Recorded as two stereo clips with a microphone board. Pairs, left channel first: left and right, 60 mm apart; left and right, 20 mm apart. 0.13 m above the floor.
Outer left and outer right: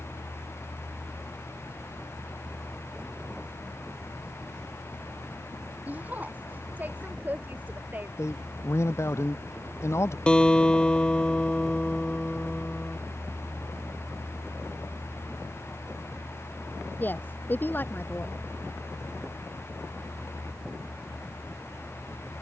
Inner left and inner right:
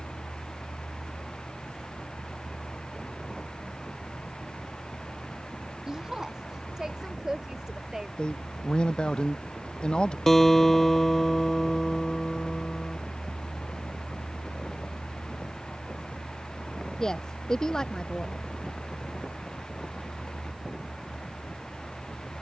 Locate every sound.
5.9 s a woman speaking: 25° right (ahead or behind); by 8.1 s 30° right (ahead or behind)
8.2 s a man speaking: 50° left (ahead or behind)
10.3 s a guitar: 15° left (ahead or behind)
17.0 s a woman speaking: 35° left (ahead or behind)